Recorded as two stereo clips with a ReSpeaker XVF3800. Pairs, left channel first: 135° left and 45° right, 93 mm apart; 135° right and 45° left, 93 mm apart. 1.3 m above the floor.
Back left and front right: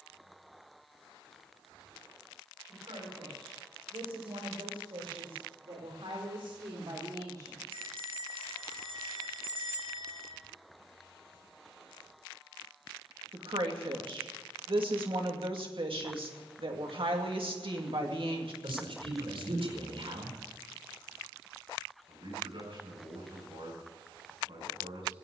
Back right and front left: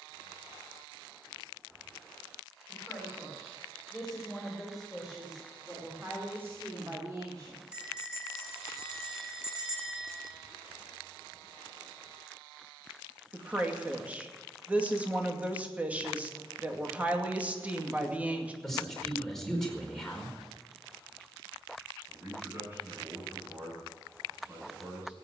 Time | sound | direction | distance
2.7 | a woman speaking | 55° right | 6.5 m
7.7 | a bell | 35° right | 7.5 m
13.3 | a woman speaking | 30° right | 2.5 m
18.6 | a man speaking | 50° right | 5 m
22.1 | a man speaking | 25° right | 10 m